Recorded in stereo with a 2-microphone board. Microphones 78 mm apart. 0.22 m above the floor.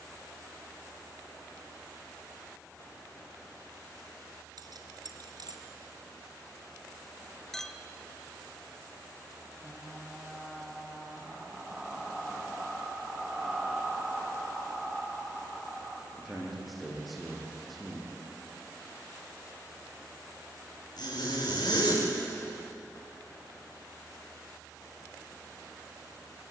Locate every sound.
4.6 s keys jangling: 65° right (ahead or behind), 2.5 m
7.5 s a clink: 5° left (ahead or behind), 0.7 m
9.6 s frying: 10° right (ahead or behind), 9.5 m
16.2 s a man speaking: centre (ahead or behind), 8 m
21.0 s a zipper: 70° left (ahead or behind), 8 m